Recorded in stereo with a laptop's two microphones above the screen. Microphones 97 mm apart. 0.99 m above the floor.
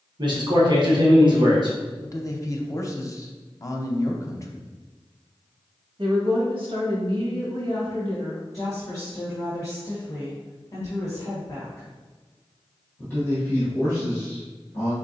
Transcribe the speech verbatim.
Missus Cork answers him in these words. What do they feed horses on in your country? They were going to start immediately after dinner. Jasper stood rather stiffly and threw his head back. What do they feed horses on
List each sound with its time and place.
0.2 s a man speaking: 50° right (ahead or behind), 1.1 m
2.0 s a man speaking: 30° left (ahead or behind), 0.7 m
6.0 s a woman speaking: 60° right (ahead or behind), 1.4 m
8.5 s a woman speaking: 35° left (ahead or behind), 1.4 m
13.0 s a man speaking: 30° left (ahead or behind), 1.6 m